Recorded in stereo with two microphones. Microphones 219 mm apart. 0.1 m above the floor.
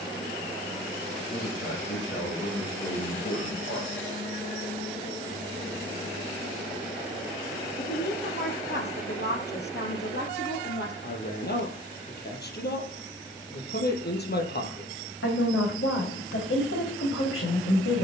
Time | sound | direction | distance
1.3 | a man speaking | 60° left (ahead or behind) | 7.5 m
7.8 | a woman speaking | 55° left (ahead or behind) | 2.5 m
11.0 | a man speaking | 50° left (ahead or behind) | 3 m
15.2 | a woman speaking | 80° left | 7.5 m